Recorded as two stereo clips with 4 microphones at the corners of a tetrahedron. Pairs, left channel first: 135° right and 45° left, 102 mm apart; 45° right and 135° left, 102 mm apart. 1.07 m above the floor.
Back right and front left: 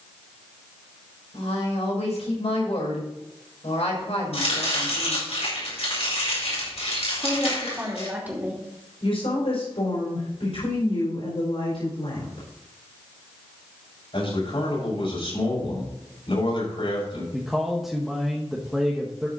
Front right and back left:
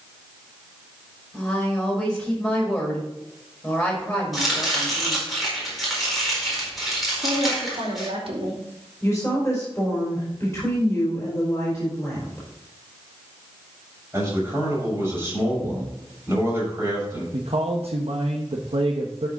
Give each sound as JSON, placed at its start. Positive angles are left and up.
{"t": 1.3, "sound": "a woman speaking", "azimuth_deg": -125, "distance_m": 5.5}
{"t": 4.3, "sound": "chopping", "azimuth_deg": -135, "distance_m": 4.5}
{"t": 7.2, "sound": "a woman speaking", "azimuth_deg": 120, "distance_m": 2.5}
{"t": 9.0, "sound": "a woman speaking", "azimuth_deg": -120, "distance_m": 4.0}
{"t": 14.1, "sound": "a man speaking", "azimuth_deg": -160, "distance_m": 5.5}
{"t": 17.3, "sound": "a man speaking", "azimuth_deg": 135, "distance_m": 1.1}